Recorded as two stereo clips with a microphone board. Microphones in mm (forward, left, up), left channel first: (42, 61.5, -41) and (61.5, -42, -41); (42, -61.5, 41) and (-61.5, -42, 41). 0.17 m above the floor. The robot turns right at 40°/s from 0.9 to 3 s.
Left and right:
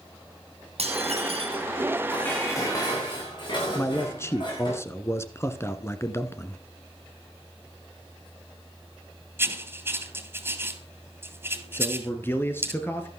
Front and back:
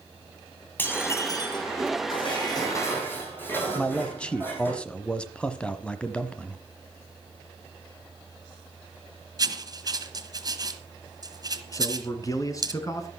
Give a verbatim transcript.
My left cheek also was puffed out like a dumpling. So Virgilius took off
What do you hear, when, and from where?
0.8 s dishes clattering: 85° right, 3 m; by 1.6 s 50° right, 3 m
2.1 s dishes clattering: 25° left, 7 m; by 4.8 s 60° left, 7 m
3.8 s a man speaking: 60° left, 1.3 m
9.4 s writing: 145° right, 2 m
11.7 s a man speaking: 35° left, 2 m